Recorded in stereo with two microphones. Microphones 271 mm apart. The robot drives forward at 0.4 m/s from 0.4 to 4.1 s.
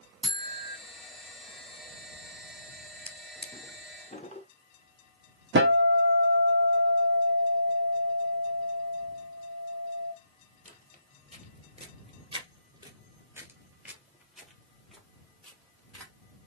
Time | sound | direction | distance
0.2 | a buzzer | 20° right (ahead or behind) | 1.7 m
3.1 | a drawer | 20° left (ahead or behind) | 1.1 m
5.5 | a guitar | 45° right (ahead or behind) | 0.8 m
10.7 | footsteps | 25° right (ahead or behind) | 1.8 m